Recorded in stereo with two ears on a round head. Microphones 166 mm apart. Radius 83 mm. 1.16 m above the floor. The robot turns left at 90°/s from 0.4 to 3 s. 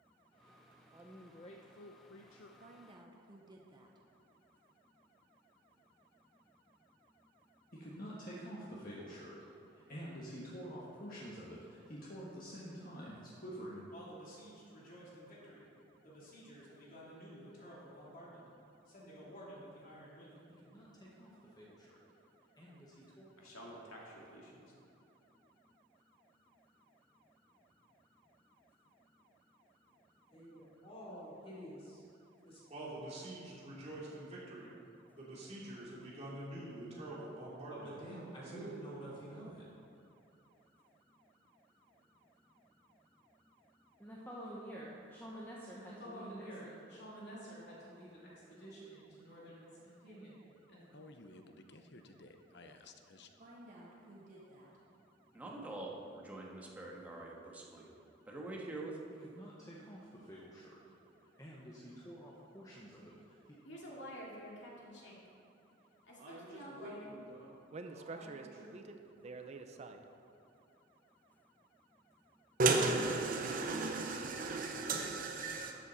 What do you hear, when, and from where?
0.9 s a woman speaking: 165° right, 0.5 m; by 2.5 s 55° left, 0.5 m
2.6 s a woman speaking: 115° right, 0.8 m; by 4.1 s 155° right, 0.8 m
7.7 s a man speaking: 50° left (ahead or behind), 1.3 m
13.9 s a man speaking: 50° left (ahead or behind), 3 m
20.5 s a man speaking: 20° left (ahead or behind), 1.4 m
23.4 s a man speaking: 85° left, 2 m
30.3 s a woman speaking: 30° left (ahead or behind), 3.5 m
32.7 s a man speaking: 35° right (ahead or behind), 3 m
37.7 s a man speaking: 25° left (ahead or behind), 3.5 m
44.0 s a woman speaking: 10° left (ahead or behind), 1.1 m
45.7 s a woman speaking: 65° left (ahead or behind), 2.5 m
50.9 s a man speaking: 65° left (ahead or behind), 0.7 m
53.4 s a woman speaking: 40° right (ahead or behind), 1.7 m
55.3 s a man speaking: 10° right (ahead or behind), 1.4 m
59.1 s a man speaking: 20° left (ahead or behind), 1.0 m
63.6 s a woman speaking: 65° left (ahead or behind), 2.5 m
66.2 s a woman speaking: 55° right (ahead or behind), 1.7 m
67.7 s a man speaking: 35° right (ahead or behind), 0.7 m
72.6 s a drill: 45° right (ahead or behind), 0.8 m